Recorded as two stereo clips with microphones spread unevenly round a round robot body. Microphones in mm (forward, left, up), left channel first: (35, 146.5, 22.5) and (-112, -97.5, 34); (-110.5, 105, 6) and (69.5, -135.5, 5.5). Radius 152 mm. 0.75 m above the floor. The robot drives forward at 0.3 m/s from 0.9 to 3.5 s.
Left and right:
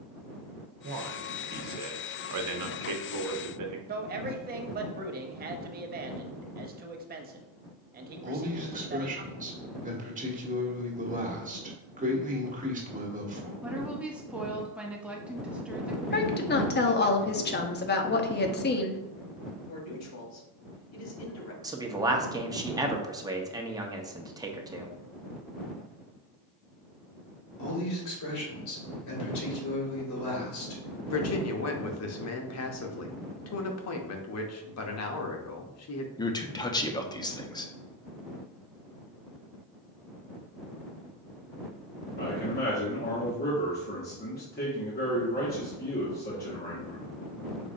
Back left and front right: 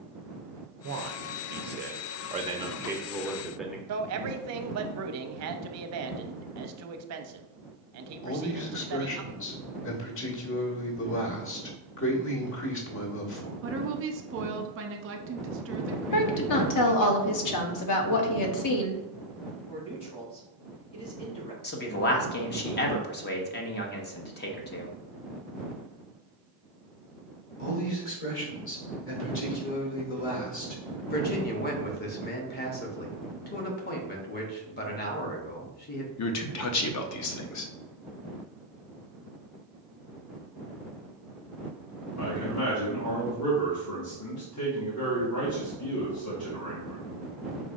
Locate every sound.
0.8 s a man speaking: 80° right, 0.6 m; by 3.8 s 145° right, 0.9 m
3.9 s a man speaking: 70° right, 0.6 m
8.2 s a man speaking: 175° left, 1.5 m
13.6 s a woman speaking: 35° right, 0.7 m
16.1 s a woman speaking: 110° left, 0.8 m
19.7 s a man speaking: 55° left, 1.5 m
21.6 s a man speaking: 165° left, 0.8 m
27.6 s a man speaking: 75° left, 2 m
31.1 s a man speaking: 70° left, 0.9 m
36.2 s a man speaking: 130° left, 0.7 m
42.2 s a man speaking: 105° left, 1.4 m